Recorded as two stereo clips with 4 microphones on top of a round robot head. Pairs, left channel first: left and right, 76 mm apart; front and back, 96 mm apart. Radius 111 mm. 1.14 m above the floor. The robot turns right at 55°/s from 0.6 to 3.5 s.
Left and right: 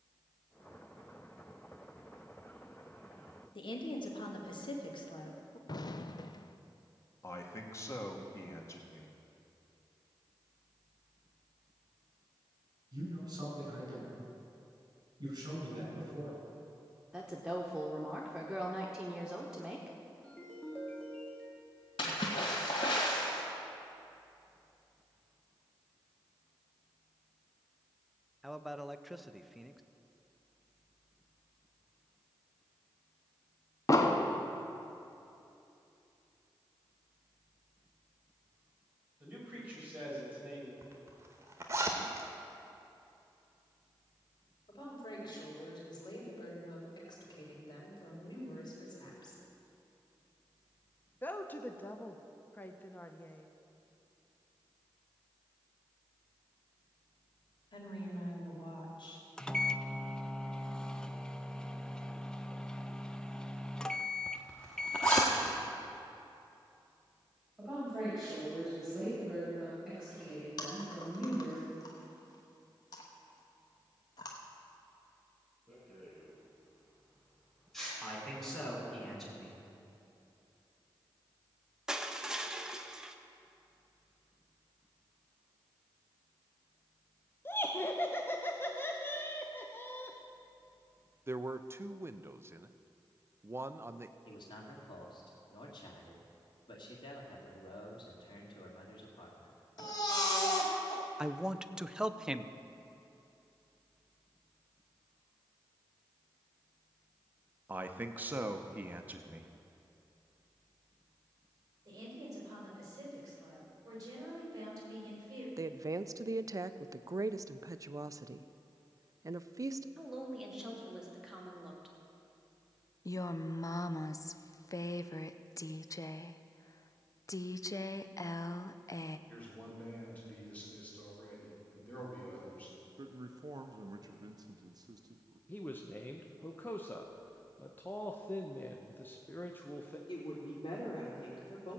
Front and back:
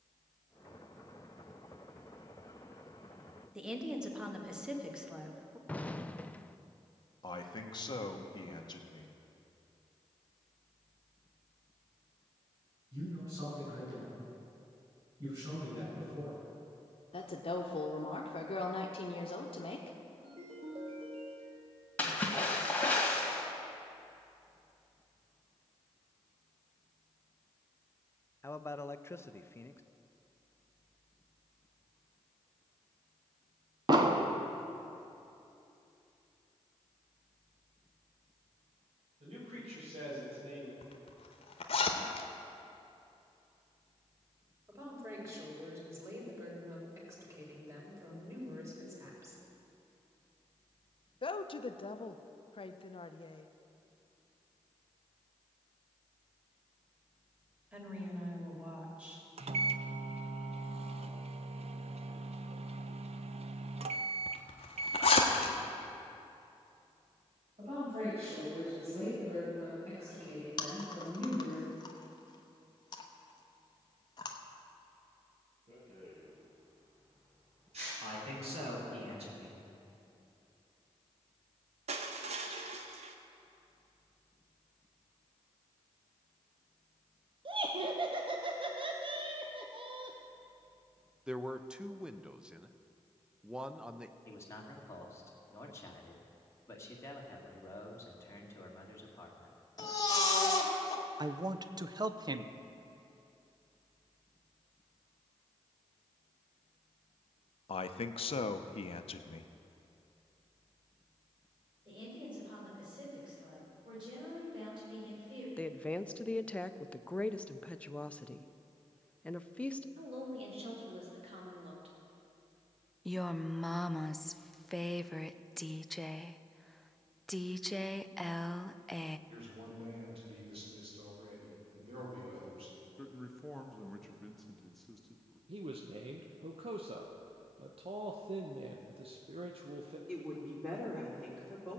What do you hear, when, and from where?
3.5 s a woman speaking: 95° left, 1.7 m
5.7 s an explosion: 75° left, 0.6 m
7.2 s a man speaking: 40° left, 1.2 m
12.9 s a man speaking: 125° right, 5.5 m
17.1 s a woman speaking: 5° right, 1.0 m
20.2 s a ringtone: 165° left, 2 m
22.0 s a splash: 75° left, 1.9 m
28.4 s a man speaking: straight ahead, 0.6 m
33.9 s an explosion: 135° left, 0.8 m
39.2 s a man speaking: 160° right, 5.5 m
40.8 s a zipper: 25° right, 0.9 m
44.7 s a woman speaking: 120° left, 4 m
51.2 s a woman speaking: 25° left, 0.8 m
57.7 s a woman speaking: 100° left, 3.5 m
59.4 s a microwave: 170° left, 0.5 m
64.3 s a zipper: 10° left, 0.9 m
67.6 s a woman speaking: 165° right, 5.5 m
70.6 s chewing: 45° left, 1.0 m
75.7 s a rattle: straight behind, 5 m
78.0 s a man speaking: 175° left, 4 m
81.9 s crushing: 170° right, 0.5 m
87.5 s laughter: 150° left, 1.0 m
91.3 s a man speaking: 110° right, 0.6 m
94.2 s a man speaking: 60° left, 2.0 m
99.8 s a baby crying: 45° left, 2 m
101.2 s a man speaking: 170° right, 0.7 m
107.7 s a man speaking: 20° right, 0.6 m
111.8 s a woman speaking: 135° right, 5 m
115.6 s a woman speaking: 75° right, 0.5 m
120.0 s a woman speaking: 175° right, 2.5 m
123.0 s a woman speaking: 85° left, 0.6 m
129.3 s a man speaking: 160° left, 4 m
133.0 s a man speaking: 90° right, 0.7 m
135.5 s a man speaking: 155° left, 0.8 m
140.1 s a woman speaking: 100° left, 2.5 m